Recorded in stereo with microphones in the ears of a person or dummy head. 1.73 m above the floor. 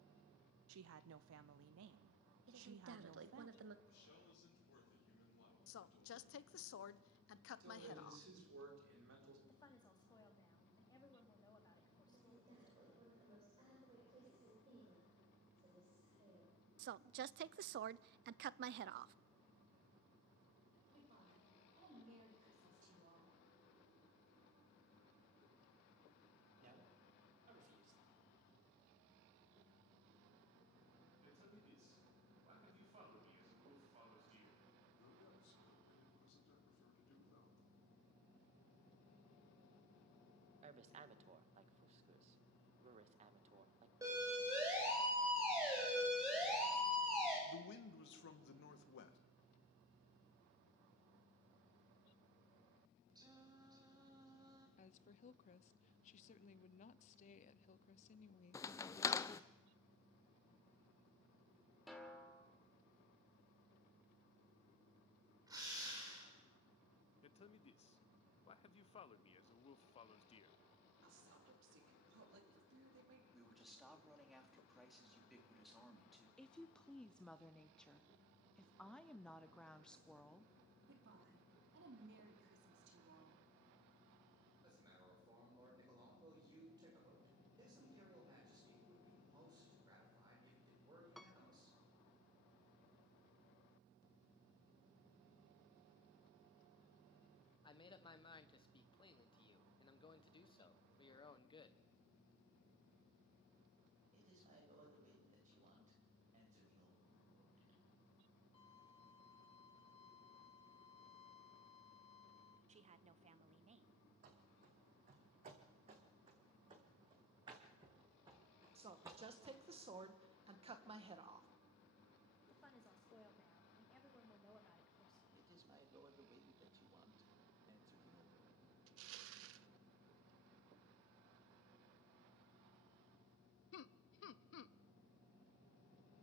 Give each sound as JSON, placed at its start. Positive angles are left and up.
{"t": 0.7, "sound": "a woman speaking", "side_deg": -75, "distance_m": 0.6}
{"t": 2.5, "sound": "a woman speaking", "side_deg": -70, "distance_m": 1.5}
{"t": 3.9, "sound": "a man speaking", "side_deg": 85, "distance_m": 5.5}
{"t": 5.7, "sound": "a woman speaking", "side_deg": 75, "distance_m": 0.9}
{"t": 7.6, "sound": "a man speaking", "side_deg": -75, "distance_m": 6.5}
{"t": 9.5, "sound": "a woman speaking", "side_deg": 20, "distance_m": 3.0}
{"t": 12.1, "sound": "a woman speaking", "side_deg": -25, "distance_m": 8.0}
{"t": 16.8, "sound": "a woman speaking", "side_deg": -55, "distance_m": 0.5}
{"t": 20.9, "sound": "a woman speaking", "side_deg": -40, "distance_m": 7.5}
{"t": 26.6, "sound": "a man speaking", "side_deg": -50, "distance_m": 5.5}
{"t": 31.2, "sound": "a man speaking", "side_deg": -30, "distance_m": 9.0}
{"t": 34.9, "sound": "a man speaking", "side_deg": 75, "distance_m": 6.0}
{"t": 40.6, "sound": "a woman speaking", "side_deg": -40, "distance_m": 1.4}
{"t": 44.0, "sound": "a siren", "side_deg": -15, "distance_m": 8.0}
{"t": 47.5, "sound": "a man speaking", "side_deg": 65, "distance_m": 1.7}
{"t": 53.1, "sound": "singing", "side_deg": -20, "distance_m": 3.0}
{"t": 54.8, "sound": "a woman speaking", "side_deg": 40, "distance_m": 0.8}
{"t": 58.5, "sound": "a crack", "side_deg": 15, "distance_m": 0.6}
{"t": 61.9, "sound": "a snare drum", "side_deg": 0, "distance_m": 2.5}
{"t": 65.5, "sound": "a drill", "side_deg": -15, "distance_m": 7.5}
{"t": 67.2, "sound": "a man speaking", "side_deg": 35, "distance_m": 0.7}
{"t": 71.0, "sound": "a woman speaking", "side_deg": -75, "distance_m": 3.5}
{"t": 73.3, "sound": "a man speaking", "side_deg": 0, "distance_m": 3.0}
{"t": 76.4, "sound": "a woman speaking", "side_deg": 5, "distance_m": 0.8}
{"t": 80.9, "sound": "a woman speaking", "side_deg": -60, "distance_m": 4.0}
{"t": 84.6, "sound": "a man speaking", "side_deg": -20, "distance_m": 7.5}
{"t": 91.2, "sound": "a piano", "side_deg": 0, "distance_m": 0.6}
{"t": 97.6, "sound": "a man speaking", "side_deg": 25, "distance_m": 1.2}
{"t": 104.1, "sound": "a man speaking", "side_deg": -35, "distance_m": 9.0}
{"t": 108.5, "sound": "a violin", "side_deg": 35, "distance_m": 5.0}
{"t": 112.7, "sound": "a woman speaking", "side_deg": -35, "distance_m": 0.8}
{"t": 114.2, "sound": "running footsteps", "side_deg": -45, "distance_m": 3.5}
{"t": 118.8, "sound": "a woman speaking", "side_deg": -25, "distance_m": 1.7}
{"t": 122.5, "sound": "a woman speaking", "side_deg": 5, "distance_m": 2.5}
{"t": 125.3, "sound": "a man speaking", "side_deg": -20, "distance_m": 2.0}
{"t": 128.9, "sound": "crushing", "side_deg": -75, "distance_m": 0.8}
{"t": 133.7, "sound": "laughter", "side_deg": 65, "distance_m": 0.7}